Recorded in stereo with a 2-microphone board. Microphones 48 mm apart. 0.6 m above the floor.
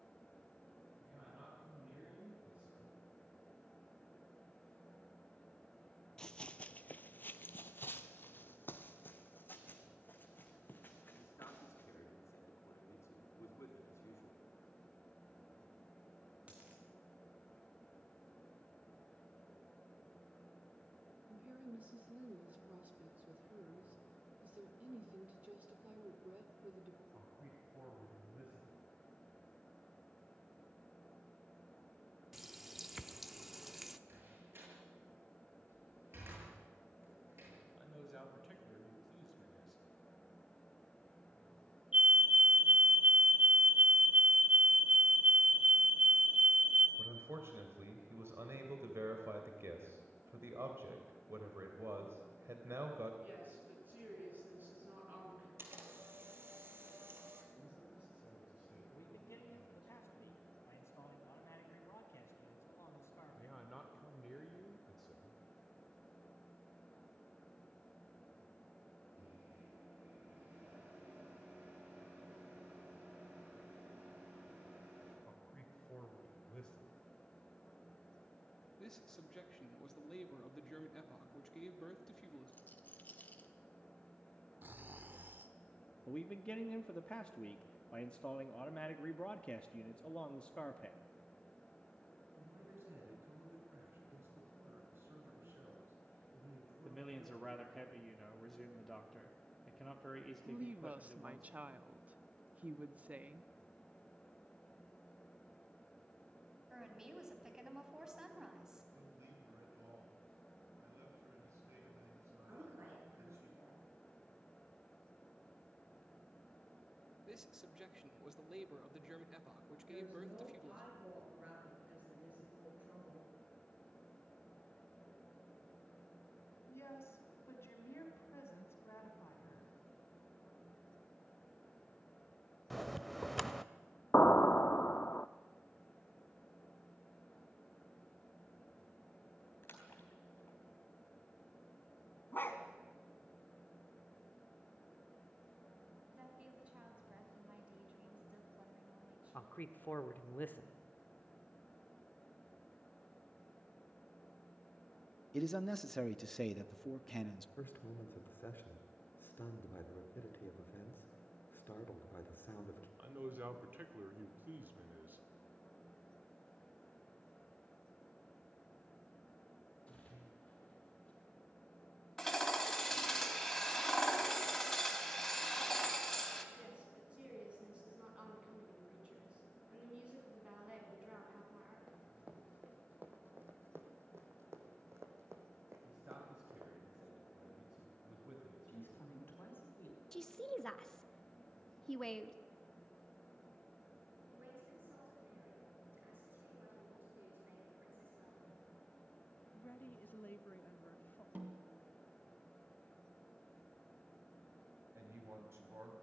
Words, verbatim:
Missus Lynn's prospects with hers, is there anything to justify regret for the divorce? A quick forward and listen. I knows Al particularly pleased with this. But unfortunately, he was unable to verify the guess, for the object, whatever it was, had now got... Yes, but seriousness is not our... Is it necessary to state... We've been getting up capacity by installing automatic rebroadcast units along the scar. May I not come near you, good sir? I'll creep forward and listen. This subjection was the labor of the German epoch which gave birth to feudalism. We've been getting them for the past week by installing automatic rebroadcast units along the scar path. The millions are rather heavy, you know, resumed the doctor. I cannot very easily be put into words. Leave us, my child, he would say. Her and me was a picking before sunrise. Don't leave her at all. I left her in a state of anxiety. I'm glad you did that. This subjection was the labor of the German epoch which gave There's birth no to feudalism. Eyeball around it as there is in full trouble. Yes, but your mere presence gratified her. I'll creep forward and listen. It is unnecessary to say that the four cannons... First moments of the session, stunned by the rapidity of events, startled by the sound of... I knows how particular you pleaseman is. Yes, but seriousness is not unbecoming in preachers, and the music of the ballet will drown half my art. He stopped his carriage and said that Konovitsu was with him as usual. He's coming twice a week. She sees us. He waved. He waves himself to Mary, as to say what he wants to do to make the princess lovely. Ready is laboring under a fault. And you want to bark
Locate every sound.
1.0 s a man speaking: 25° right (ahead or behind), 8 m; by 3.0 s 30° right (ahead or behind), 6 m
6.2 s running footsteps: 15° left (ahead or behind), 0.7 m; by 11.9 s 40° left (ahead or behind), 3 m
11.2 s a man speaking: 80° left, 5 m
16.5 s a dropped coin: 30° right (ahead or behind), 3 m
21.3 s a woman speaking: 35° right (ahead or behind), 1.8 m
27.1 s a man speaking: 30° right (ahead or behind), 3 m
32.3 s a running tap: 5° right (ahead or behind), 0.9 m
34.1 s a door slam: 60° right (ahead or behind), 10 m
37.8 s a man speaking: centre (ahead or behind), 4 m
41.9 s a fire alarm: 30° right (ahead or behind), 1.8 m
47.0 s a man speaking: 65° right (ahead or behind), 2.5 m
53.2 s a woman speaking: 40° right (ahead or behind), 8.5 m
55.6 s a camera shutter: 55° right (ahead or behind), 3 m
57.5 s a man speaking: 25° right (ahead or behind), 8 m
58.9 s a man speaking: 75° left (ahead or behind), 3.5 m
63.4 s a man speaking: 5° left (ahead or behind), 1.5 m
69.2 s a microwave: 40° right (ahead or behind), 8 m
75.2 s a man speaking: 20° left (ahead or behind), 3 m
78.8 s a man speaking: 10° left (ahead or behind), 1.2 m
82.5 s a rattle: 40° left (ahead or behind), 1.3 m
84.6 s snoring: 45° right (ahead or behind), 1.3 m
86.1 s a man speaking: 25° left (ahead or behind), 0.9 m
92.3 s a man speaking: 65° right (ahead or behind), 7 m
96.8 s a man speaking: 5° left (ahead or behind), 1.2 m
100.4 s a woman speaking: 30° right (ahead or behind), 0.7 m
106.7 s a woman speaking: 15° right (ahead or behind), 3.5 m
108.9 s a man speaking: 80° right, 6.5 m
112.5 s a woman speaking: 65° right (ahead or behind), 8.5 m
117.3 s a man speaking: 10° right (ahead or behind), 1.2 m
119.9 s a woman speaking: 30° right (ahead or behind), 9 m
126.7 s a woman speaking: 65° left (ahead or behind), 4 m
132.7 s a bell: 5° left (ahead or behind), 0.6 m
134.1 s an explosion: 45° left (ahead or behind), 0.5 m
139.6 s a splash: 50° left (ahead or behind), 3.5 m
142.3 s a dog barking: 50° left (ahead or behind), 1.6 m
146.1 s a woman speaking: 30° right (ahead or behind), 3.5 m
149.3 s a man speaking: 40° left (ahead or behind), 1.2 m
155.3 s a man speaking: 10° left (ahead or behind), 0.7 m
157.6 s a man speaking: 50° left (ahead or behind), 2 m
163.0 s a man speaking: 40° right (ahead or behind), 1.8 m
169.9 s a splash: 25° left (ahead or behind), 5.5 m
172.2 s hammering: 10° left (ahead or behind), 3 m
176.5 s a woman speaking: 25° right (ahead or behind), 6.5 m
181.9 s running footsteps: 25° right (ahead or behind), 1.9 m; by 186.7 s 80° right, 2.5 m
185.8 s a man speaking: 45° right (ahead or behind), 4 m
188.7 s a woman speaking: 50° left (ahead or behind), 4.5 m
190.1 s a woman speaking: 15° left (ahead or behind), 0.9 m
194.3 s a man speaking: 50° right (ahead or behind), 8 m
199.5 s a woman speaking: 40° left (ahead or behind), 0.8 m
201.3 s a snare drum: 40° right (ahead or behind), 2.5 m
204.9 s a man speaking: 70° right (ahead or behind), 4.5 m